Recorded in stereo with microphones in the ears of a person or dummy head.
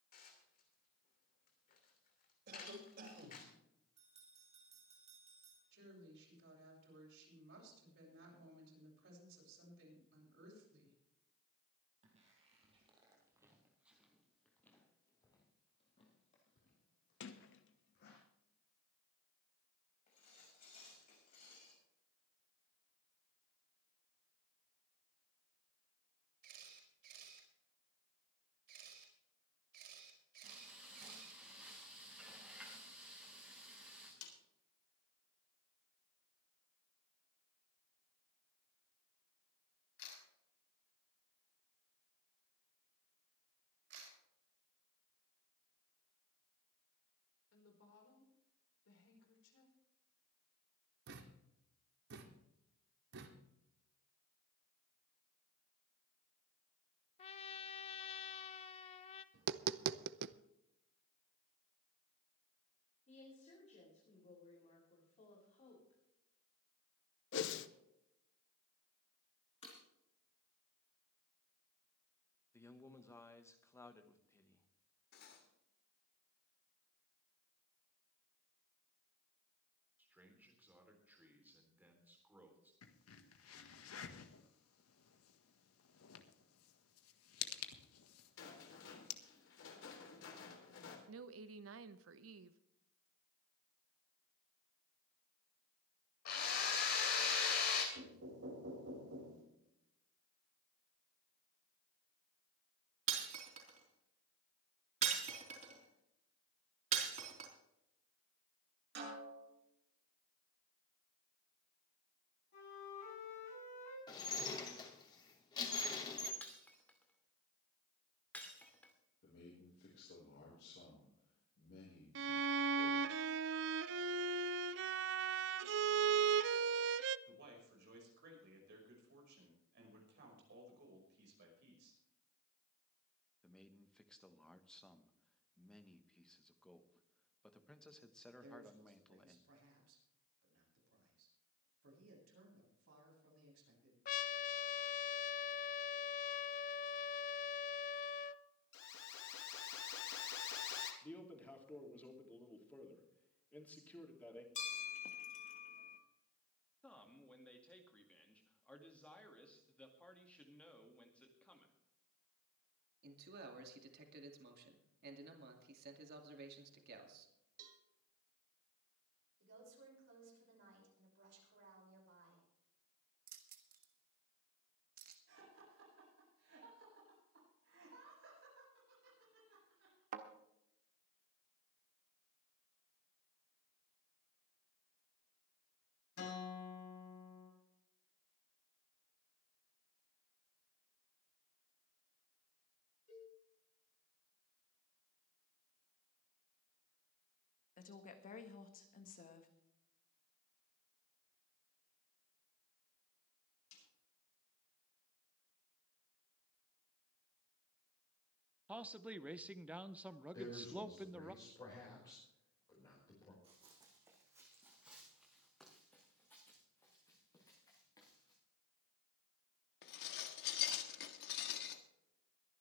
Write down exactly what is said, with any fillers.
Bitterly, she thought afterwards, she must have been that moment in the presence of something unearthly. And the bottle, the handkerchief. The insurgents, we will remark, were full of hope. The young woman's eyes clouded with pity. Strange exotic trees and dense growths. No eighty-nine for Eve. A large sum, many. The wife rejoiced greatly at their good fortune, and would count all the gold piece by piece. The maiden fixed a large sum, many pieces of gold, but the princess had set her heart on the mantle, and perhaps, but not the price, for he had turned up far from the expected. The opened half door was opened a little further, and secured at that angle. Some, when they take revenge, are desirous the party should know whence it cometh. In two hours he detected its motion, and in a month he sent his observations to Gauss. The goats were enclosed for the night in a brush corral nearby. Let all get very hot and serve. Possibly racing down some rugged Theirs slope in the rough. Perhaps, but not the point.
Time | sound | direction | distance
0.1 | dishes clattering | 50° left (ahead or behind) | 2.5 m
2.5 | a cough | 55° right (ahead or behind) | 5 m
4.0 | a bell | 30° right (ahead or behind) | 4 m
5.7 | a woman speaking | 80° right | 8 m
12.0 | footsteps | 40° right (ahead or behind) | 3 m
17.2 | a sliding door | 60° left (ahead or behind) | 1.1 m
20.1 | dishes clattering | 45° left (ahead or behind) | 6 m
26.4 | a camera shutter | 55° right (ahead or behind) | 5 m
30.4 | frying | 5° right (ahead or behind) | 5.5 m
34.2 | a snare drum | 85° left | 3.5 m
40.0 | a camera shutter | 70° left (ahead or behind) | 5.5 m
43.9 | a camera shutter | 65° right (ahead or behind) | 7 m
47.5 | a woman speaking | 75° left (ahead or behind) | 4.5 m
51.1 | a thud | 65° right (ahead or behind) | 1.9 m
57.2 | a trumpet | 35° left (ahead or behind) | 1.3 m
59.3 | tapping | 60° right (ahead or behind) | 0.7 m
63.1 | a woman speaking | 40° left (ahead or behind) | 7.5 m
67.3 | a whoosh | 60° left (ahead or behind) | 1.1 m
69.6 | breaking glass | 35° left (ahead or behind) | 4 m
72.5 | a man speaking | 15° left (ahead or behind) | 1.4 m
75.1 | cutlery clinking | 60° left (ahead or behind) | 2 m
80.0 | a man speaking | 10° right (ahead or behind) | 3.5 m
82.8 | a crack | 85° left | 1.5 m
88.4 | a rattle | 80° left | 3.5 m
91.1 | a woman speaking | 80° right | 0.9 m
96.2 | a drill | 50° left (ahead or behind) | 2.5 m
98.0 | knocking | 80° right | 7 m
103.1 | breaking glass | 40° right (ahead or behind) | 3.5 m
109.0 | a snare drum | 65° right (ahead or behind) | 7.5 m
112.5 | a flute | 55° left (ahead or behind) | 8.5 m
114.1 | dishes clattering | 25° left (ahead or behind) | 2.5 m
116.4 | breaking glass | 10° left (ahead or behind) | 2 m
119.2 | a man speaking | 65° left (ahead or behind) | 5 m
122.2 | a violin | 70° right (ahead or behind) | 0.7 m
127.3 | a man speaking | 60° right (ahead or behind) | 5.5 m
133.4 | a man speaking | centre (ahead or behind) | 1.2 m
138.4 | a man speaking | 80° right | 8.5 m
144.1 | a trumpet | 35° left (ahead or behind) | 0.6 m
148.7 | an alarm | 70° left (ahead or behind) | 3 m
151.0 | a man speaking | 10° left (ahead or behind) | 3 m
154.6 | a bell | 40° left (ahead or behind) | 1.4 m
156.8 | a man speaking | 5° left (ahead or behind) | 2 m
163.0 | a man speaking | 55° right (ahead or behind) | 2.5 m
167.6 | a cowbell | 50° right (ahead or behind) | 2.5 m
169.4 | a woman speaking | 65° right (ahead or behind) | 6.5 m
173.3 | keys jangling | 50° right (ahead or behind) | 1.5 m
175.3 | laughter | 80° right | 7.5 m
180.1 | a thud | 45° right (ahead or behind) | 1.4 m
186.2 | a guitar | 75° left (ahead or behind) | 8 m
193.1 | a cowbell | 35° left (ahead or behind) | 5.5 m
197.8 | a woman speaking | 40° left (ahead or behind) | 1.4 m
203.7 | a snare drum | 80° left | 9 m
208.7 | a man speaking | 5° right (ahead or behind) | 0.6 m
210.3 | a man speaking | 20° left (ahead or behind) | 5 m
213.4 | running footsteps | 30° right (ahead or behind) | 3 m
219.8 | dishes clattering | 65° left (ahead or behind) | 1.5 m